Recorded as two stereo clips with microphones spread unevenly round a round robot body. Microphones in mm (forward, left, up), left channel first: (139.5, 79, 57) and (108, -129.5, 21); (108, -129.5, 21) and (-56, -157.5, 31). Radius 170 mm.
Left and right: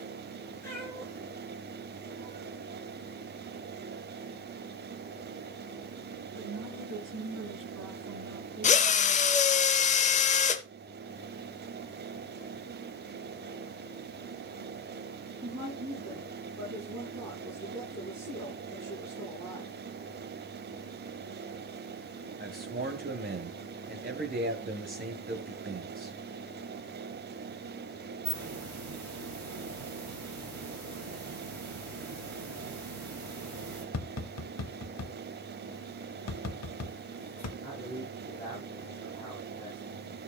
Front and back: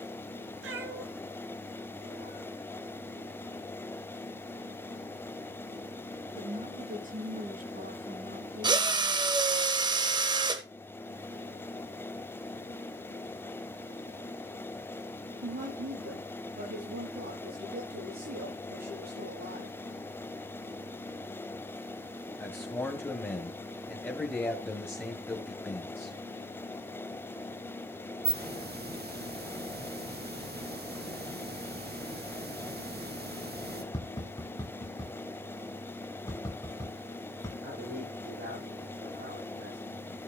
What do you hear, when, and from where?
0.6 s a cat meowing: 165° left, 1.0 m; by 2.5 s 165° right, 1.8 m
6.3 s a woman speaking: 130° right, 4 m
8.6 s a drill: 135° left, 0.5 m
15.4 s a woman speaking: 155° right, 7.5 m
22.4 s a man speaking: 65° right, 1.8 m
28.2 s a hiss: 140° right, 3 m
33.9 s tapping: 85° left, 1.0 m
37.6 s a man speaking: 170° left, 6 m